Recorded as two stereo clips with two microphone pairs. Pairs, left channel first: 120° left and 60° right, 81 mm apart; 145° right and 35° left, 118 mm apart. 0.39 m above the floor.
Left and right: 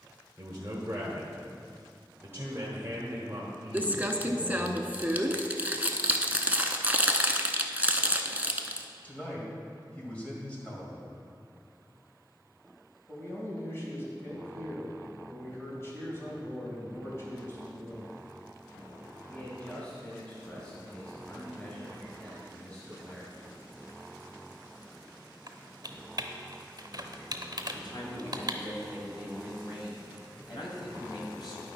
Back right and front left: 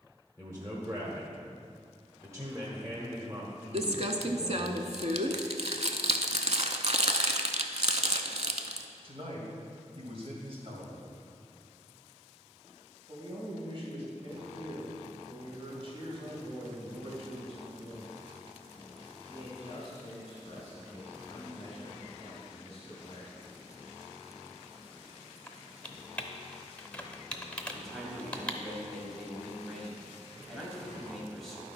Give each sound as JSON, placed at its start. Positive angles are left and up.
{"t": 0.4, "sound": "a man speaking", "azimuth_deg": -15, "distance_m": 1.2}
{"t": 3.7, "sound": "crumpling", "azimuth_deg": 10, "distance_m": 0.6}
{"t": 9.0, "sound": "a man speaking", "azimuth_deg": 50, "distance_m": 2.5}
{"t": 13.1, "sound": "a man speaking", "azimuth_deg": 70, "distance_m": 2.5}
{"t": 19.3, "sound": "a man speaking", "azimuth_deg": 175, "distance_m": 1.7}
{"t": 25.5, "sound": "typing on a keyboard", "azimuth_deg": -65, "distance_m": 0.7}
{"t": 27.7, "sound": "a man speaking", "azimuth_deg": 125, "distance_m": 2.5}